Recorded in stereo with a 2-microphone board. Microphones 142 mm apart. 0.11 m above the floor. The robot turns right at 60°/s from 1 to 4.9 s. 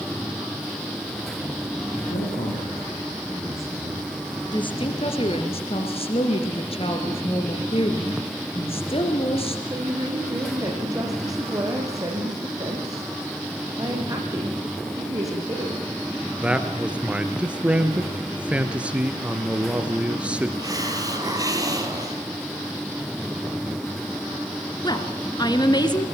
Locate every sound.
2.1 s a man speaking: 85° left, 8 m; by 4.1 s 155° right, 8 m
4.5 s a woman speaking: 30° left (ahead or behind), 2.5 m; by 9.6 s 45° left (ahead or behind), 2.5 m
9.7 s a woman speaking: 25° right (ahead or behind), 5.5 m
16.4 s a man speaking: 10° right (ahead or behind), 1.6 m
20.6 s a hiss: 25° right (ahead or behind), 3 m
24.8 s a woman speaking: 30° left (ahead or behind), 1.7 m